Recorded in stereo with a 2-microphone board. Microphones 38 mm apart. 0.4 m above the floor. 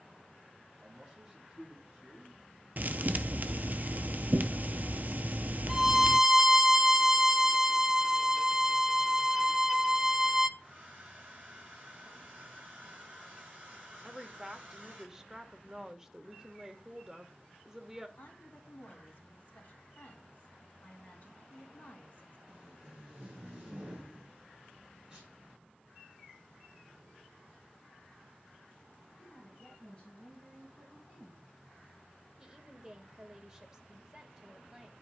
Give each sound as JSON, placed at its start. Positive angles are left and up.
{"t": 0.8, "sound": "a man speaking", "side_deg": -20, "distance_m": 2.0}
{"t": 2.8, "sound": "a thud", "side_deg": -50, "distance_m": 0.6}
{"t": 5.7, "sound": "a violin", "side_deg": -10, "distance_m": 0.6}
{"t": 10.6, "sound": "a hair dryer", "side_deg": -35, "distance_m": 6.0}
{"t": 14.0, "sound": "a woman speaking", "side_deg": -10, "distance_m": 0.8}
{"t": 18.2, "sound": "a woman speaking", "side_deg": 45, "distance_m": 2.5}
{"t": 22.5, "sound": "tape being pulled", "side_deg": -25, "distance_m": 5.5}
{"t": 29.2, "sound": "a woman speaking", "side_deg": 10, "distance_m": 3.5}
{"t": 32.4, "sound": "a woman speaking", "side_deg": -15, "distance_m": 1.1}